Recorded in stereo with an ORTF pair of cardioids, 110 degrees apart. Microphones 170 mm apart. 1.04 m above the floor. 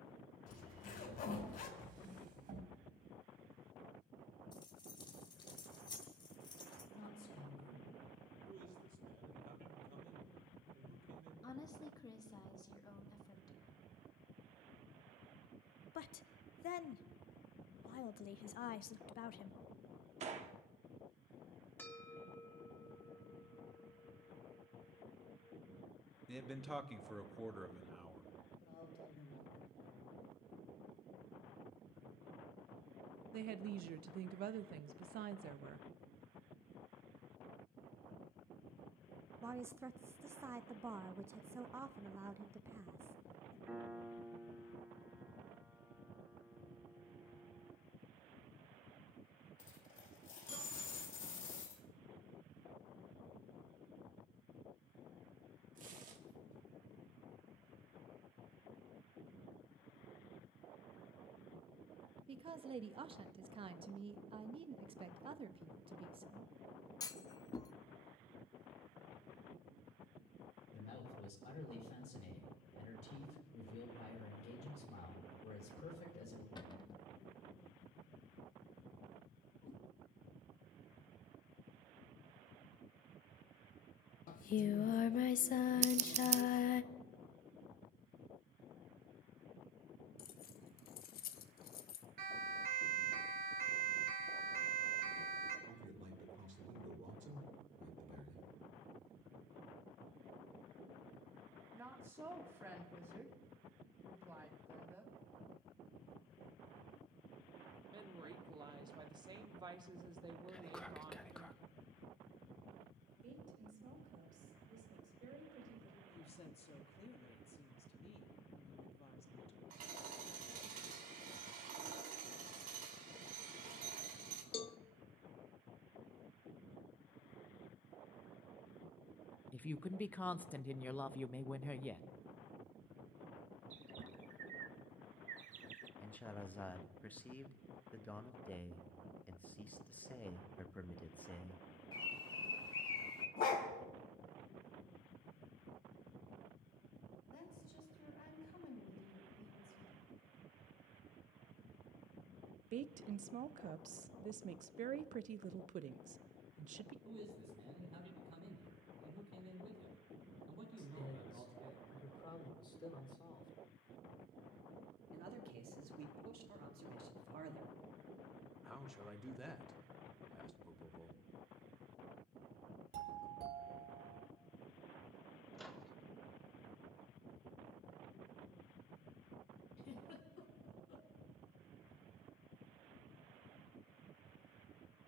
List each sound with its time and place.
0.5 s a zipper: 60° left, 4.5 m
1.8 s a drawer: 55° right, 4 m
4.5 s keys jangling: 30° left, 3 m
6.9 s a woman speaking: 65° left, 5 m
8.4 s a man speaking: 55° right, 2.5 m
11.4 s a woman speaking: 25° left, 1.8 m
15.9 s a woman speaking: 60° left, 0.6 m
20.2 s a gunshot: 40° right, 1.4 m
21.8 s a bell: 10° left, 1.9 m
26.3 s a man speaking: straight ahead, 1.4 m
28.6 s a man speaking: 65° left, 2.5 m
33.3 s a woman speaking: 65° right, 0.6 m
39.4 s a woman speaking: 15° right, 0.5 m
43.7 s a piano: 10° right, 2 m
49.6 s a dropped coin: 50° left, 3.5 m
55.8 s tearing paper: 50° right, 2 m
62.3 s a woman speaking: 35° right, 1.0 m
67.0 s a clunk: 20° left, 0.7 m
70.7 s a man speaking: 55° left, 4 m
76.5 s a cupboard door: 25° left, 1.0 m
79.6 s a cat meowing: 55° left, 3 m
84.3 s singing: 55° left, 0.7 m
85.8 s scissors: 45° right, 0.5 m
90.2 s keys jangling: 65° left, 0.9 m
92.2 s a siren: 70° right, 3.5 m
95.7 s a man speaking: 50° right, 3.5 m
101.7 s a woman speaking: 15° right, 2 m
107.9 s a woman speaking: 25° right, 1.8 m
110.5 s whispering: 5° left, 1.1 m
113.2 s a woman speaking: 55° right, 4 m
116.1 s a woman speaking: 35° left, 1.8 m
119.7 s hammering: 60° right, 3.5 m
124.5 s a cowbell: 35° left, 0.5 m
129.5 s a woman speaking: 10° left, 0.6 m
133.7 s a bird: 50° right, 0.6 m
136.0 s a man speaking: 10° left, 0.9 m
141.9 s a bird: 30° left, 2.5 m
143.4 s a dog barking: 60° left, 3 m
147.3 s a woman speaking: 65° left, 6 m
152.7 s a woman speaking: 50° right, 0.6 m
157.1 s a man speaking: 40° right, 3 m
160.8 s a man speaking: 25° left, 2.5 m
165.1 s a man speaking: 65° right, 2.5 m
168.6 s a man speaking: straight ahead, 1.7 m
172.9 s a doorbell: 70° right, 4 m
175.5 s a microwave: straight ahead, 1.9 m
179.8 s a giggle: 65° left, 4.5 m